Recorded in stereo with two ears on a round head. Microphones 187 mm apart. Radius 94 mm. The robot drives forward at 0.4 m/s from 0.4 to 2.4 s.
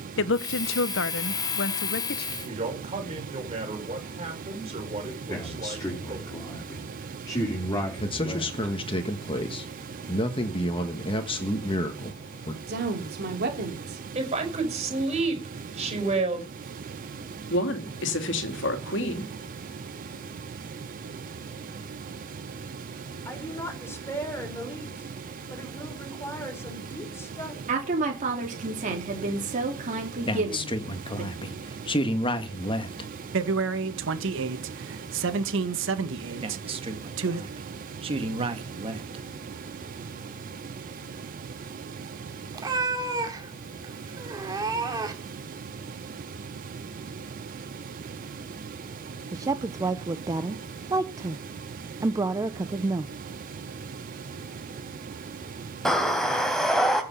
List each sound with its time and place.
0.2 s a woman speaking: 65° left (ahead or behind), 0.9 m; by 2.3 s 50° left (ahead or behind), 1.0 m
2.4 s a man speaking: 30° right (ahead or behind), 5.5 m
5.3 s a man speaking: 20° left (ahead or behind), 3.5 m
8.0 s a man speaking: 25° left (ahead or behind), 1.4 m
12.7 s a woman speaking: 50° right (ahead or behind), 4 m
14.2 s a woman speaking: 30° right (ahead or behind), 6 m
17.5 s a woman speaking: 65° left (ahead or behind), 2.5 m
23.2 s a woman speaking: 15° left (ahead or behind), 4 m
27.7 s a woman speaking: 40° right (ahead or behind), 3 m
30.3 s a man speaking: 25° left (ahead or behind), 1.4 m
33.3 s a man speaking: 70° right (ahead or behind), 1.7 m
36.4 s a man speaking: 30° right (ahead or behind), 2.0 m
42.5 s a cat meowing: 20° right (ahead or behind), 2.0 m
49.3 s a woman speaking: 15° right (ahead or behind), 0.6 m
55.9 s breathing: centre (ahead or behind), 2.5 m